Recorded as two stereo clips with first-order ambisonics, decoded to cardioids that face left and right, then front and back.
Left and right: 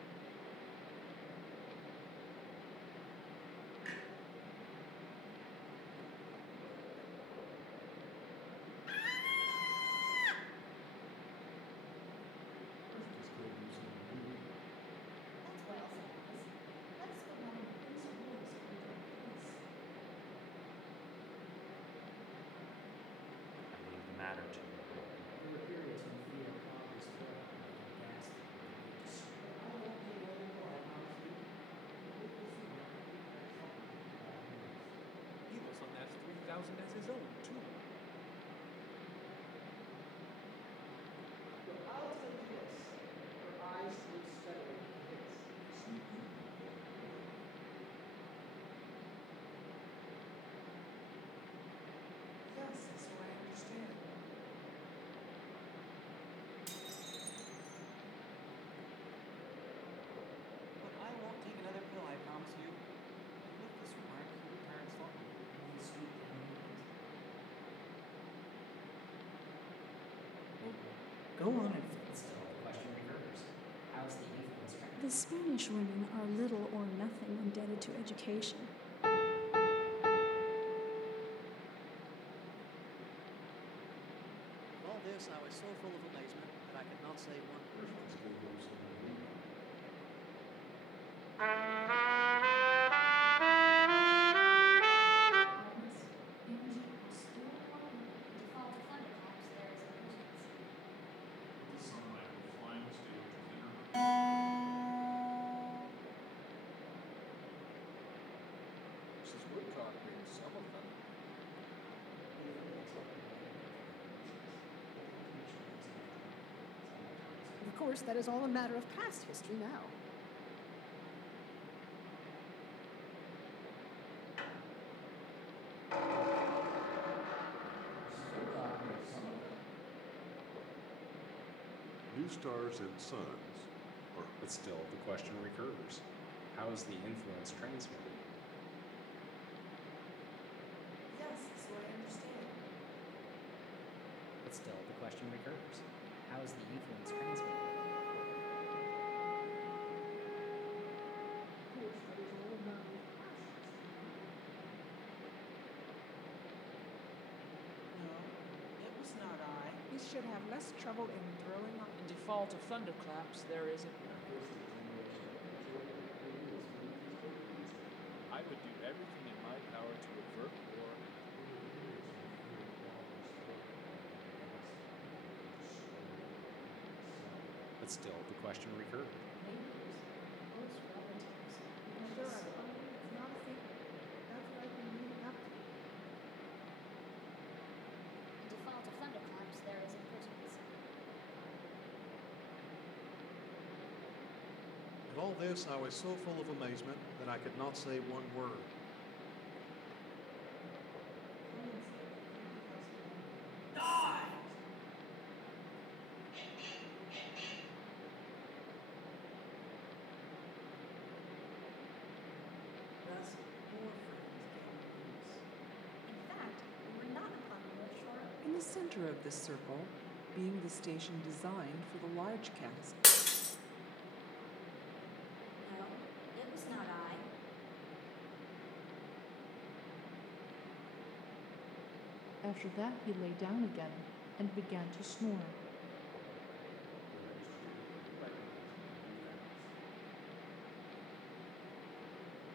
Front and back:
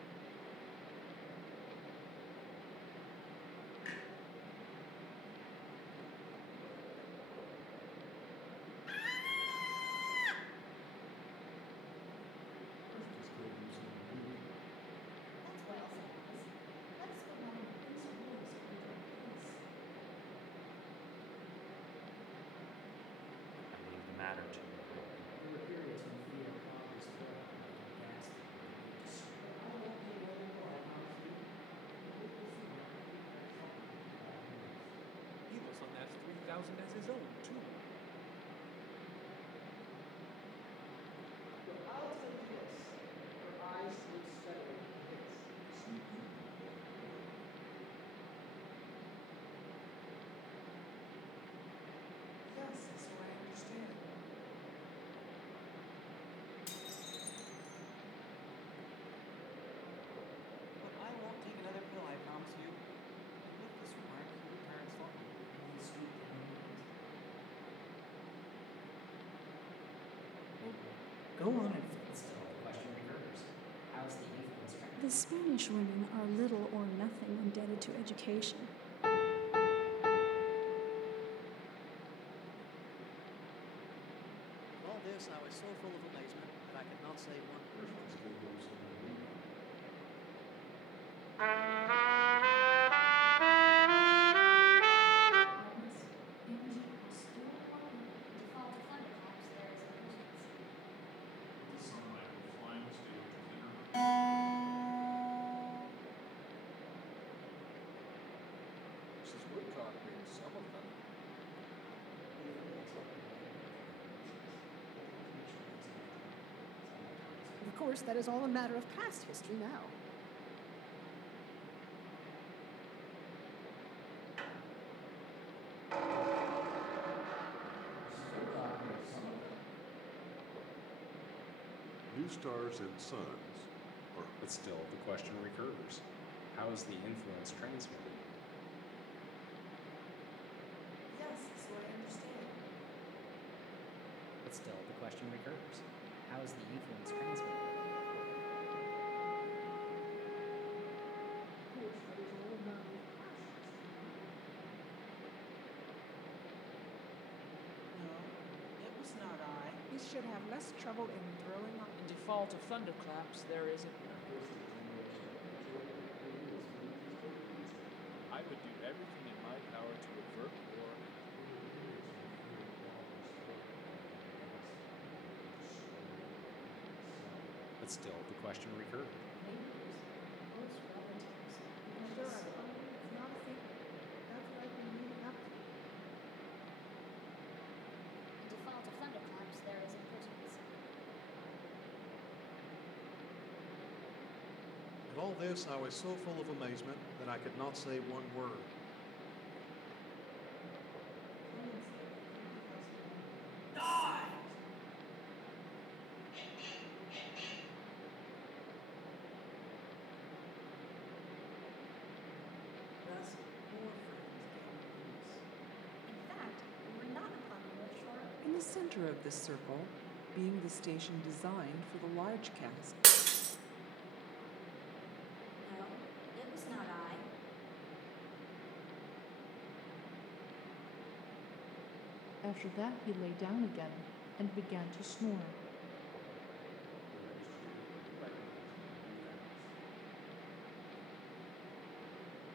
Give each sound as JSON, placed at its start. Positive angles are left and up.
{"t": 3.8, "sound": "a clunk", "azimuth_deg": -10, "distance_m": 9.5}
{"t": 8.9, "sound": "a scream", "azimuth_deg": 65, "distance_m": 1.2}
{"t": 12.9, "sound": "a man speaking", "azimuth_deg": 20, "distance_m": 4.0}
{"t": 15.4, "sound": "a woman speaking", "azimuth_deg": 15, "distance_m": 5.5}
{"t": 17.8, "sound": "a woman speaking", "azimuth_deg": -15, "distance_m": 6.0}
{"t": 23.7, "sound": "a man speaking", "azimuth_deg": -170, "distance_m": 1.3}
{"t": 25.4, "sound": "a man speaking", "azimuth_deg": 15, "distance_m": 2.5}
{"t": 29.4, "sound": "a man speaking", "azimuth_deg": -15, "distance_m": 7.0}
{"t": 35.5, "sound": "a man speaking", "azimuth_deg": 150, "distance_m": 0.8}
{"t": 41.7, "sound": "a woman speaking", "azimuth_deg": 0, "distance_m": 3.0}
{"t": 45.6, "sound": "a man speaking", "azimuth_deg": 90, "distance_m": 5.5}
{"t": 52.5, "sound": "a woman speaking", "azimuth_deg": 20, "distance_m": 4.0}
{"t": 56.7, "sound": "dishes clattering", "azimuth_deg": -5, "distance_m": 2.0}
{"t": 60.8, "sound": "a man speaking", "azimuth_deg": -25, "distance_m": 1.9}
{"t": 65.5, "sound": "a man speaking", "azimuth_deg": 0, "distance_m": 9.0}
{"t": 70.6, "sound": "a man speaking", "azimuth_deg": 50, "distance_m": 1.5}
{"t": 72.1, "sound": "a man speaking", "azimuth_deg": 40, "distance_m": 6.0}
{"t": 75.0, "sound": "a woman speaking", "azimuth_deg": 165, "distance_m": 0.5}
{"t": 79.0, "sound": "a piano", "azimuth_deg": 55, "distance_m": 2.0}
{"t": 84.8, "sound": "a man speaking", "azimuth_deg": -40, "distance_m": 0.6}
{"t": 87.7, "sound": "a man speaking", "azimuth_deg": 70, "distance_m": 4.0}
{"t": 91.4, "sound": "a trumpet", "azimuth_deg": -155, "distance_m": 0.8}
{"t": 95.5, "sound": "a woman speaking", "azimuth_deg": -10, "distance_m": 8.0}
{"t": 98.3, "sound": "a woman speaking", "azimuth_deg": 15, "distance_m": 10.0}
{"t": 101.6, "sound": "a man speaking", "azimuth_deg": 15, "distance_m": 8.5}
{"t": 103.9, "sound": "a guitar", "azimuth_deg": 0, "distance_m": 6.5}
{"t": 109.2, "sound": "a man speaking", "azimuth_deg": 75, "distance_m": 2.0}
{"t": 112.3, "sound": "a man speaking", "azimuth_deg": 15, "distance_m": 8.5}
{"t": 117.6, "sound": "a man speaking", "azimuth_deg": 130, "distance_m": 0.6}
{"t": 124.4, "sound": "a squeak", "azimuth_deg": 110, "distance_m": 2.0}
{"t": 128.0, "sound": "a man speaking", "azimuth_deg": -5, "distance_m": 5.5}
{"t": 132.1, "sound": "a man speaking", "azimuth_deg": -125, "distance_m": 0.7}
{"t": 134.4, "sound": "a man speaking", "azimuth_deg": 5, "distance_m": 1.5}
{"t": 141.1, "sound": "a woman speaking", "azimuth_deg": 20, "distance_m": 4.5}
{"t": 144.4, "sound": "a man speaking", "azimuth_deg": 135, "distance_m": 0.6}
{"t": 147.0, "sound": "a flute", "azimuth_deg": 10, "distance_m": 7.0}
{"t": 151.5, "sound": "a man speaking", "azimuth_deg": 45, "distance_m": 1.3}
{"t": 157.9, "sound": "a woman speaking", "azimuth_deg": 115, "distance_m": 1.3}
{"t": 159.9, "sound": "a woman speaking", "azimuth_deg": 100, "distance_m": 0.7}
{"t": 162.0, "sound": "a woman speaking", "azimuth_deg": -5, "distance_m": 0.6}
{"t": 164.0, "sound": "a man speaking", "azimuth_deg": 55, "distance_m": 3.5}
{"t": 168.3, "sound": "a man speaking", "azimuth_deg": 45, "distance_m": 0.6}
{"t": 171.3, "sound": "a man speaking", "azimuth_deg": 10, "distance_m": 2.5}
{"t": 177.8, "sound": "a man speaking", "azimuth_deg": -65, "distance_m": 0.6}
{"t": 179.3, "sound": "a woman speaking", "azimuth_deg": 25, "distance_m": 4.0}
{"t": 181.9, "sound": "a woman speaking", "azimuth_deg": 25, "distance_m": 1.2}
{"t": 188.4, "sound": "a woman speaking", "azimuth_deg": 40, "distance_m": 1.5}
{"t": 195.1, "sound": "a man speaking", "azimuth_deg": 55, "distance_m": 0.7}
{"t": 201.3, "sound": "a woman speaking", "azimuth_deg": -10, "distance_m": 8.5}
{"t": 203.7, "sound": "a shout", "azimuth_deg": 60, "distance_m": 5.0}
{"t": 206.3, "sound": "a squeak", "azimuth_deg": 35, "distance_m": 5.5}
{"t": 213.0, "sound": "a woman speaking", "azimuth_deg": 40, "distance_m": 3.0}
{"t": 216.1, "sound": "a woman speaking", "azimuth_deg": 105, "distance_m": 2.5}
{"t": 218.4, "sound": "a woman speaking", "azimuth_deg": -165, "distance_m": 0.5}
{"t": 223.0, "sound": "breaking glass", "azimuth_deg": 150, "distance_m": 0.9}
{"t": 225.6, "sound": "a woman speaking", "azimuth_deg": 75, "distance_m": 2.5}
{"t": 232.4, "sound": "a woman speaking", "azimuth_deg": 40, "distance_m": 0.5}
{"t": 237.1, "sound": "a man speaking", "azimuth_deg": 70, "distance_m": 4.0}